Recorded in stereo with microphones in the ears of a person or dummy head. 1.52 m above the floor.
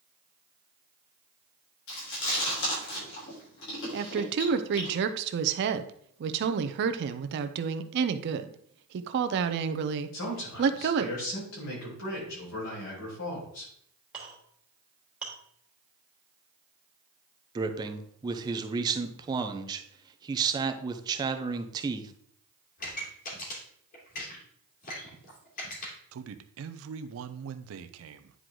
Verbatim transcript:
After two or three jerks to his head, which only hurt him without doing any good, he called out angrily, "Let go of it!" Sometimes they are sent to make a bridge over Niagara Falls. Dripping with his recent plunge, he sat with chattering teeth. So did everyone when they came.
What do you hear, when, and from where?
1.9 s chewing: 70° left (ahead or behind), 4.5 m
3.9 s a woman speaking: 60° right (ahead or behind), 0.8 m
10.1 s a man speaking: 85° left, 5 m
14.1 s a clink: 5° right (ahead or behind), 3 m
17.6 s a man speaking: 20° right (ahead or behind), 0.9 m
22.8 s a pop: 50° left (ahead or behind), 3 m
26.1 s a man speaking: 75° right (ahead or behind), 0.7 m